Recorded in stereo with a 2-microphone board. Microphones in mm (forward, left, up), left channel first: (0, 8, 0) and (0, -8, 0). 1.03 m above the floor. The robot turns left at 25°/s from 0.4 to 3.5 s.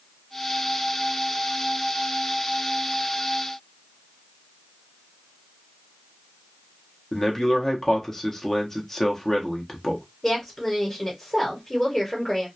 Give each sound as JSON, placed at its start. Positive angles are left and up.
{"t": 7.1, "sound": "a man speaking", "side_deg": 10, "distance_m": 0.7}
{"t": 10.2, "sound": "a woman speaking", "side_deg": 20, "distance_m": 1.2}